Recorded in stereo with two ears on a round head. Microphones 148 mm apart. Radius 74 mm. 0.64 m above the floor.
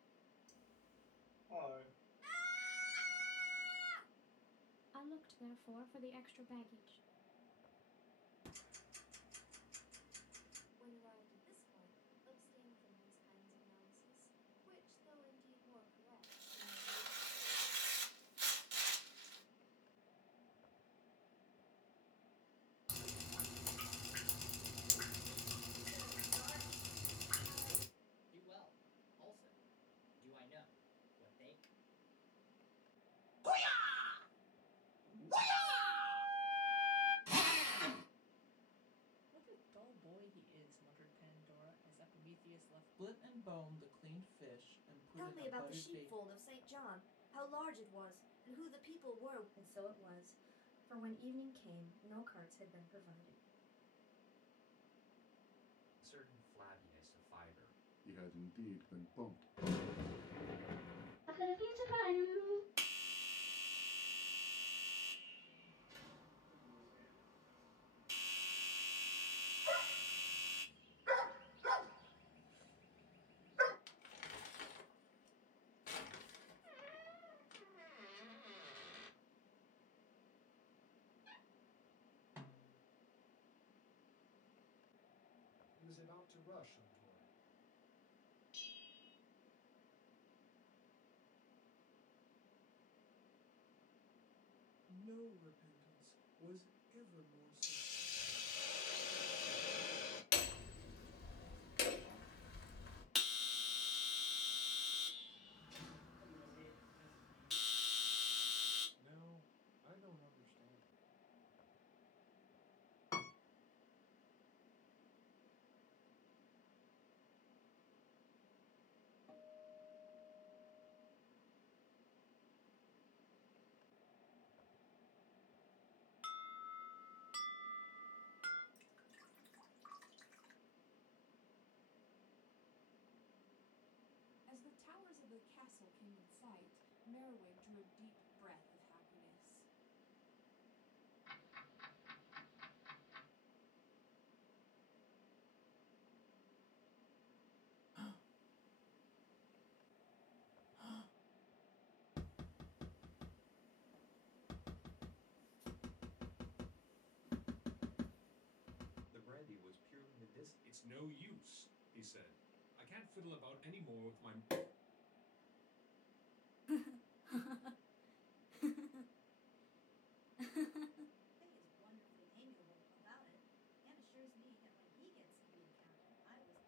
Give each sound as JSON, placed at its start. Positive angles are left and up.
{"t": 0.5, "sound": "laughter", "side_deg": -40, "distance_m": 1.4}
{"t": 2.2, "sound": "a scream", "side_deg": 5, "distance_m": 1.2}
{"t": 4.9, "sound": "a woman speaking", "side_deg": 0, "distance_m": 0.5}
{"t": 8.4, "sound": "ticking", "side_deg": -35, "distance_m": 1.4}
{"t": 10.8, "sound": "a woman speaking", "side_deg": -15, "distance_m": 1.3}
{"t": 16.2, "sound": "tearing paper", "side_deg": -70, "distance_m": 0.7}
{"t": 22.9, "sound": "dripping", "side_deg": 5, "distance_m": 0.8}
{"t": 28.3, "sound": "a man speaking", "side_deg": 50, "distance_m": 0.8}
{"t": 31.6, "sound": "a finger snap", "side_deg": 25, "distance_m": 0.5}
{"t": 33.4, "sound": "a shout", "side_deg": -35, "distance_m": 1.1}
{"t": 35.5, "sound": "a trumpet", "side_deg": -5, "distance_m": 1.5}
{"t": 37.3, "sound": "a drill", "side_deg": -15, "distance_m": 1.0}
{"t": 39.3, "sound": "a woman speaking", "side_deg": -45, "distance_m": 1.0}
{"t": 43.0, "sound": "a woman speaking", "side_deg": -25, "distance_m": 0.9}
{"t": 45.2, "sound": "a woman speaking", "side_deg": 35, "distance_m": 0.7}
{"t": 49.6, "sound": "a woman speaking", "side_deg": -25, "distance_m": 1.1}
{"t": 56.0, "sound": "a man speaking", "side_deg": -45, "distance_m": 1.4}
{"t": 58.0, "sound": "a man speaking", "side_deg": 15, "distance_m": 0.6}
{"t": 59.6, "sound": "a crack", "side_deg": 25, "distance_m": 0.5}
{"t": 61.3, "sound": "singing", "side_deg": -15, "distance_m": 0.7}
{"t": 62.8, "sound": "a bell", "side_deg": -20, "distance_m": 0.5}
{"t": 69.7, "sound": "a dog barking", "side_deg": -75, "distance_m": 1.4}
{"t": 73.9, "sound": "crumpling", "side_deg": 45, "distance_m": 0.6}
{"t": 76.6, "sound": "a squeak", "side_deg": -10, "distance_m": 1.2}
{"t": 82.4, "sound": "a snare drum", "side_deg": -15, "distance_m": 1.1}
{"t": 85.8, "sound": "a man speaking", "side_deg": 25, "distance_m": 1.3}
{"t": 88.5, "sound": "a bell", "side_deg": 65, "distance_m": 1.0}
{"t": 94.9, "sound": "a woman speaking", "side_deg": -55, "distance_m": 1.5}
{"t": 97.6, "sound": "a hiss", "side_deg": 50, "distance_m": 0.7}
{"t": 100.3, "sound": "hammering", "side_deg": 65, "distance_m": 0.7}
{"t": 103.2, "sound": "a bell", "side_deg": 0, "distance_m": 0.7}
{"t": 109.0, "sound": "a man speaking", "side_deg": -35, "distance_m": 0.6}
{"t": 113.1, "sound": "a piano", "side_deg": 20, "distance_m": 0.7}
{"t": 119.3, "sound": "a guitar", "side_deg": -10, "distance_m": 1.2}
{"t": 126.2, "sound": "an alarm", "side_deg": -10, "distance_m": 0.7}
{"t": 128.8, "sound": "dripping", "side_deg": -10, "distance_m": 1.3}
{"t": 134.5, "sound": "a woman speaking", "side_deg": 35, "distance_m": 1.2}
{"t": 141.3, "sound": "ticking", "side_deg": 15, "distance_m": 0.9}
{"t": 147.9, "sound": "a gasp", "side_deg": -5, "distance_m": 1.6}
{"t": 152.2, "sound": "tapping", "side_deg": 25, "distance_m": 0.6}
{"t": 159.1, "sound": "a man speaking", "side_deg": -40, "distance_m": 1.2}
{"t": 160.6, "sound": "a man speaking", "side_deg": -55, "distance_m": 0.9}
{"t": 164.5, "sound": "a pop", "side_deg": 10, "distance_m": 0.9}
{"t": 166.7, "sound": "laughter", "side_deg": 0, "distance_m": 0.6}
{"t": 171.4, "sound": "a woman speaking", "side_deg": -20, "distance_m": 1.5}